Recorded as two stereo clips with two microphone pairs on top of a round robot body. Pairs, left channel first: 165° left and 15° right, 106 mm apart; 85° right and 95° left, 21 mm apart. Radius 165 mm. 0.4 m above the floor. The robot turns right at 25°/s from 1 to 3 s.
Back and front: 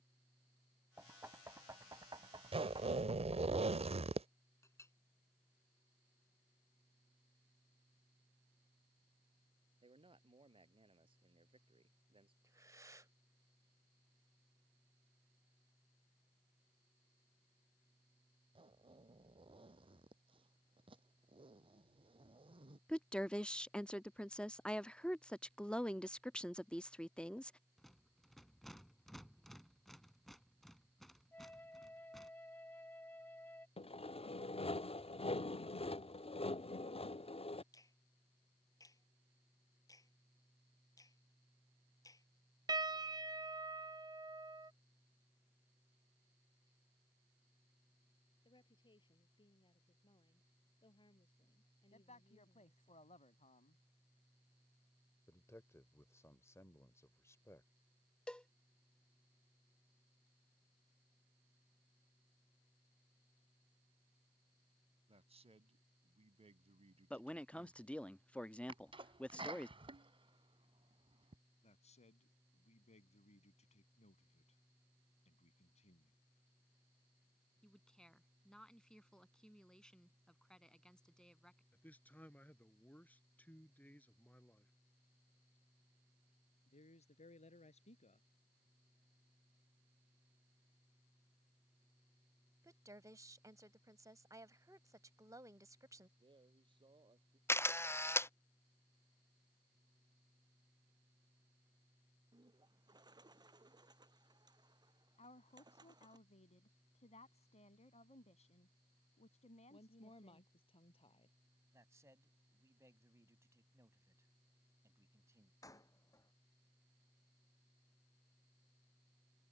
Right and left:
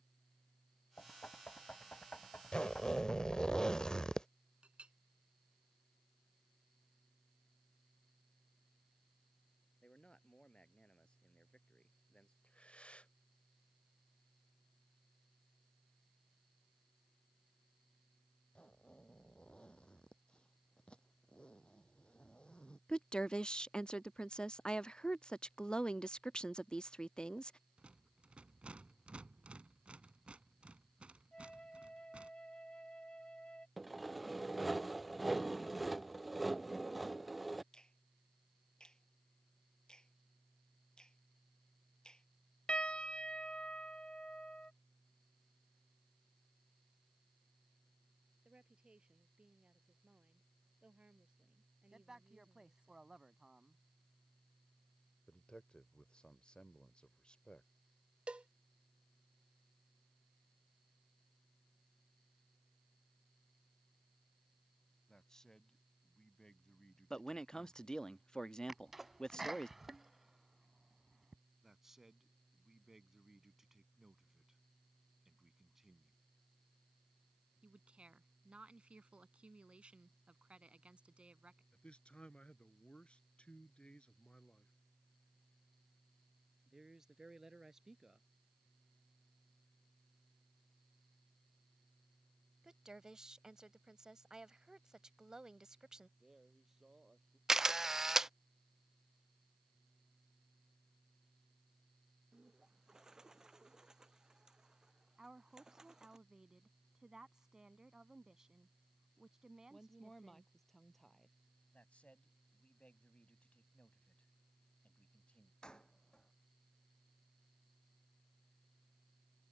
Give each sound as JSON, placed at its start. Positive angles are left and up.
{"t": 1.0, "sound": "knocking", "azimuth_deg": -90}
{"t": 2.5, "sound": "a zipper", "azimuth_deg": -40}
{"t": 4.6, "sound": "a clink", "azimuth_deg": 105}
{"t": 9.8, "sound": "a man speaking", "azimuth_deg": -45}
{"t": 12.4, "sound": "breathing", "azimuth_deg": -65}
{"t": 18.6, "sound": "a zipper", "azimuth_deg": -50}
{"t": 22.9, "sound": "a woman speaking", "azimuth_deg": -105}
{"t": 27.8, "sound": "a rattle", "azimuth_deg": 80}
{"t": 31.3, "sound": "a flute", "azimuth_deg": -120}
{"t": 33.8, "sound": "sawing", "azimuth_deg": 175}
{"t": 37.7, "sound": "a finger snap", "azimuth_deg": -135}
{"t": 42.7, "sound": "a piano", "azimuth_deg": -45}
{"t": 48.5, "sound": "a woman speaking", "azimuth_deg": 125}
{"t": 51.9, "sound": "a man speaking", "azimuth_deg": 160}
{"t": 55.3, "sound": "a man speaking", "azimuth_deg": -125}
{"t": 58.3, "sound": "a cowbell", "azimuth_deg": 85}
{"t": 65.1, "sound": "a man speaking", "azimuth_deg": -20}
{"t": 67.1, "sound": "a man speaking", "azimuth_deg": -110}
{"t": 68.7, "sound": "a sneeze", "azimuth_deg": 20}
{"t": 71.6, "sound": "a man speaking", "azimuth_deg": 170}
{"t": 77.6, "sound": "a woman speaking", "azimuth_deg": 85}
{"t": 81.7, "sound": "a man speaking", "azimuth_deg": -115}
{"t": 86.7, "sound": "a man speaking", "azimuth_deg": 160}
{"t": 92.6, "sound": "a woman speaking", "azimuth_deg": 40}
{"t": 96.2, "sound": "a man speaking", "azimuth_deg": 25}
{"t": 97.5, "sound": "a camera shutter", "azimuth_deg": 100}
{"t": 102.3, "sound": "a bird", "azimuth_deg": 35}
{"t": 105.2, "sound": "a woman speaking", "azimuth_deg": 155}
{"t": 109.7, "sound": "a woman speaking", "azimuth_deg": -160}
{"t": 111.7, "sound": "a man speaking", "azimuth_deg": -75}
{"t": 115.6, "sound": "a door slam", "azimuth_deg": -135}